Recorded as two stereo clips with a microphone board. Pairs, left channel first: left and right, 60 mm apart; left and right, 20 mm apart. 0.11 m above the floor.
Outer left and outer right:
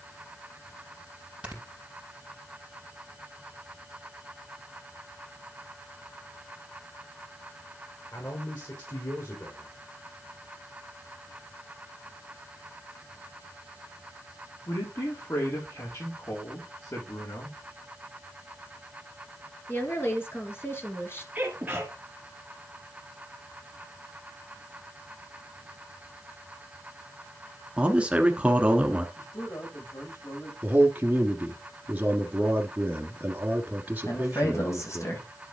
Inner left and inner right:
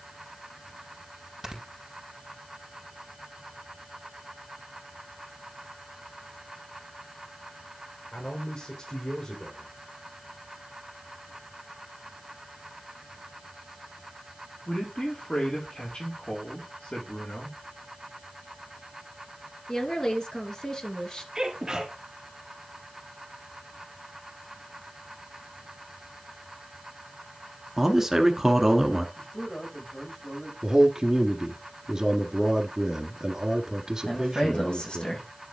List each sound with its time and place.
1.4 s snoring: 20° right (ahead or behind), 4 m
8.1 s a man speaking: 65° left (ahead or behind), 4 m
14.7 s a man speaking: 80° left, 7 m
19.7 s a woman speaking: 40° left (ahead or behind), 1.9 m
21.4 s a sneeze: 25° right (ahead or behind), 2 m
27.8 s a man speaking: 20° right (ahead or behind), 1.1 m
29.2 s a man speaking: 65° left (ahead or behind), 7 m
30.6 s a man speaking: 25° right (ahead or behind), 1.9 m
34.0 s a man speaking: 60° left (ahead or behind), 6.5 m